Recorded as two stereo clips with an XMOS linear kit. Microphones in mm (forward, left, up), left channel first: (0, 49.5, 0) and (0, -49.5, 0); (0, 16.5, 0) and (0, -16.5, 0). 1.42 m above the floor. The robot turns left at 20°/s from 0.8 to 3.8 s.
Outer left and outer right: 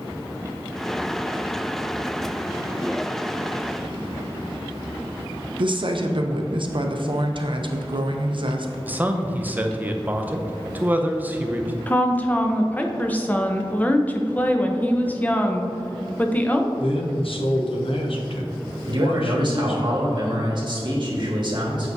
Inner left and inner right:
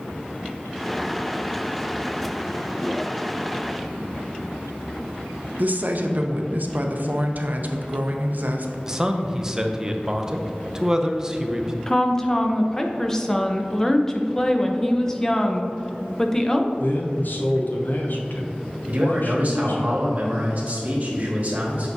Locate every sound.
5.6 s a woman speaking: 55° right (ahead or behind), 0.6 m
8.9 s a man speaking: 15° right (ahead or behind), 0.6 m
11.9 s a woman speaking: 15° left (ahead or behind), 0.6 m
16.8 s a man speaking: 65° left (ahead or behind), 0.8 m
18.9 s a man speaking: 50° right (ahead or behind), 1.4 m